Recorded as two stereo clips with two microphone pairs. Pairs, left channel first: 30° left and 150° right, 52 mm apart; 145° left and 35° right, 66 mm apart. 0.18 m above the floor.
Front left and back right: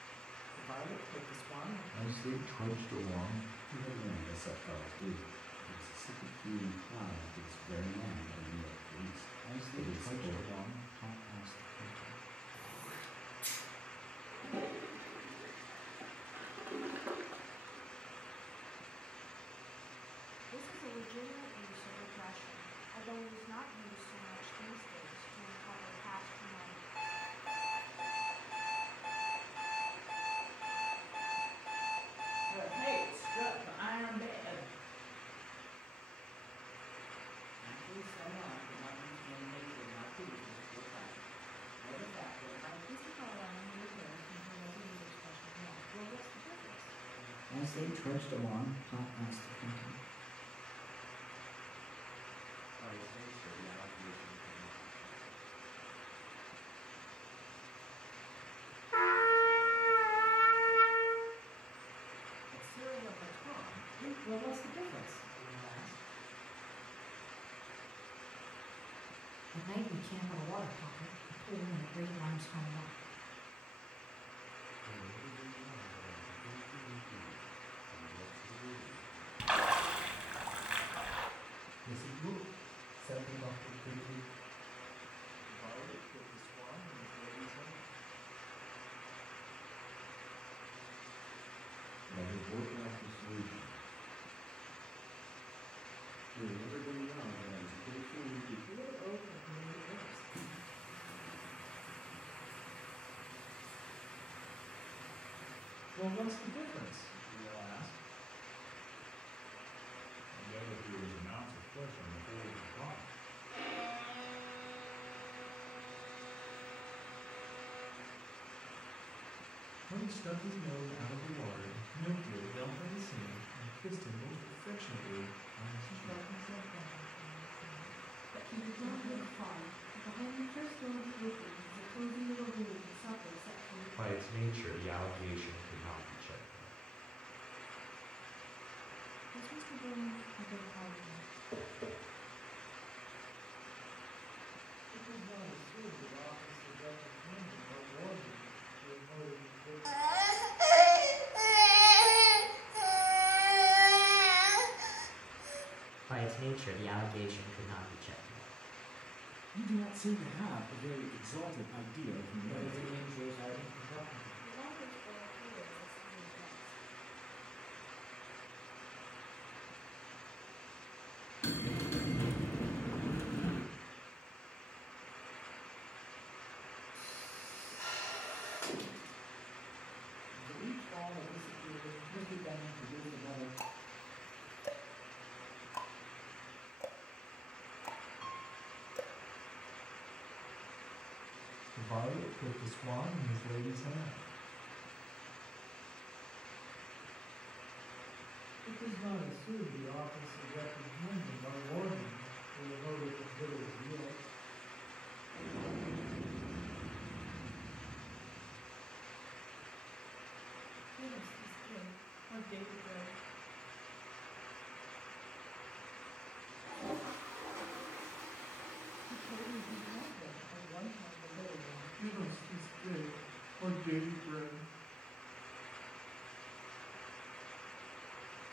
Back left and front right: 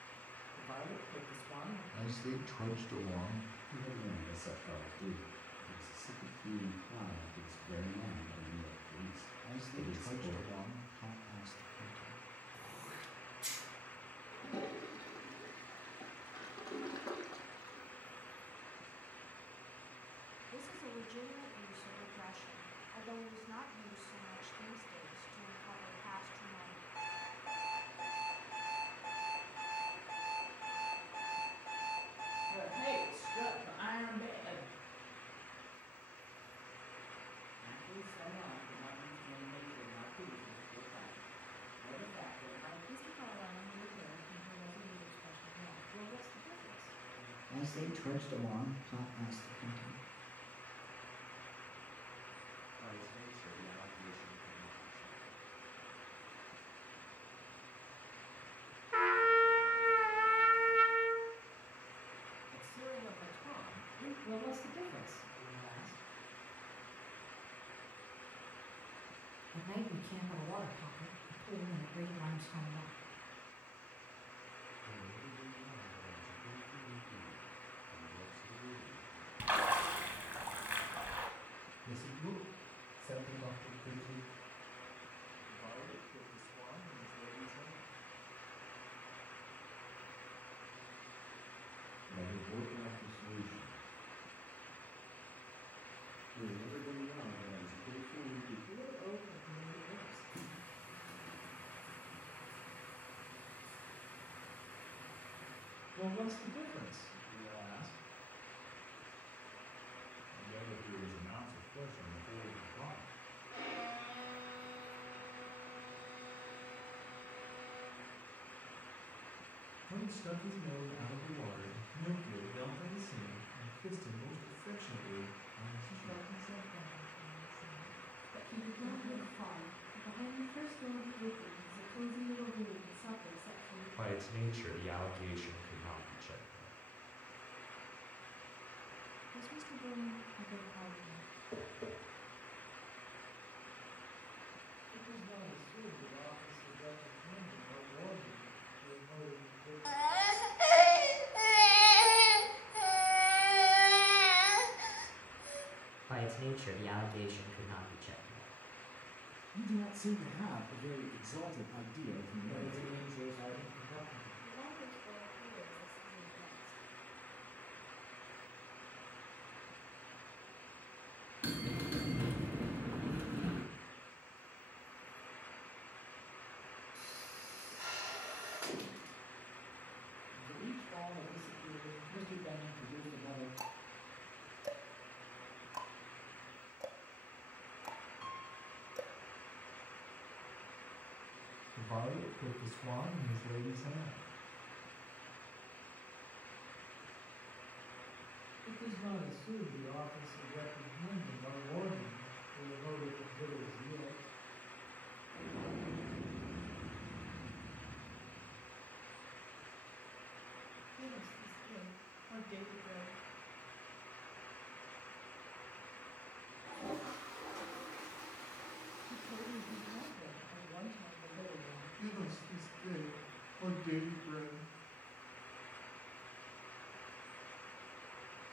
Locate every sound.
0.6 s a man speaking: 115° left, 1.4 m
1.9 s a man speaking: 150° right, 1.2 m
3.7 s a man speaking: 115° left, 2.5 m
9.4 s a man speaking: 150° right, 1.1 m
12.5 s throat clearing: 35° left, 1.4 m
14.3 s a toilet flushing: 160° left, 0.9 m
20.5 s a woman speaking: 35° left, 1.1 m
26.9 s an alarm clock: 125° left, 3.5 m
32.5 s a woman speaking: 155° left, 3.5 m
37.6 s a man speaking: 115° left, 2 m
42.9 s a woman speaking: 165° left, 1.3 m
45.9 s a man speaking: 140° left, 2.5 m
47.5 s a man speaking: 70° left, 2.5 m
52.8 s a man speaking: 170° left, 2.5 m
58.9 s a trumpet: 40° left, 0.7 m
62.5 s a man speaking: 170° right, 1.6 m
64.2 s a man speaking: 150° left, 3 m
69.5 s a man speaking: 40° right, 1.4 m
74.8 s a man speaking: 140° right, 1.4 m
79.4 s a splash: 85° right, 1.2 m
81.8 s a man speaking: straight behind, 4.5 m
85.5 s a man speaking: 140° left, 1.5 m
92.1 s a man speaking: 140° left, 3.5 m
96.3 s a man speaking: 135° left, 2.5 m
98.7 s a woman speaking: 135° left, 2.5 m
100.3 s a running tap: 135° left, 4 m
106.0 s a man speaking: 75° left, 3 m
110.3 s a man speaking: 110° left, 2.5 m
113.5 s a violin: 110° left, 3 m
119.9 s a man speaking: 105° left, 2 m
125.9 s a woman speaking: 100° left, 3.5 m
128.3 s a woman speaking: 160° left, 1.9 m
134.0 s a man speaking: 130° right, 1.5 m
139.3 s a woman speaking: 35° left, 1.2 m
141.5 s tapping: 175° left, 4.5 m
144.9 s a man speaking: 170° right, 4 m
149.8 s a baby crying: 155° right, 0.6 m
156.1 s a man speaking: 90° right, 1.1 m
159.5 s a man speaking: 130° left, 2.5 m
162.5 s a man speaking: 130° left, 2 m
164.4 s a woman speaking: 165° left, 2.5 m
171.4 s a bell: 20° left, 1.0 m
176.9 s a pop: 20° left, 2.5 m
180.3 s a man speaking: 160° left, 5 m
183.6 s ticking: 5° right, 0.6 m
188.2 s a piano: 100° right, 1.3 m
191.8 s a man speaking: 75° right, 1.7 m
198.7 s a man speaking: 175° left, 5 m
205.3 s an explosion: 165° left, 2.5 m
211.0 s a man speaking: 25° left, 1.7 m
216.6 s a toilet flushing: straight behind, 4 m
219.1 s a woman speaking: 30° left, 1.0 m
222.0 s a man speaking: 175° left, 2.5 m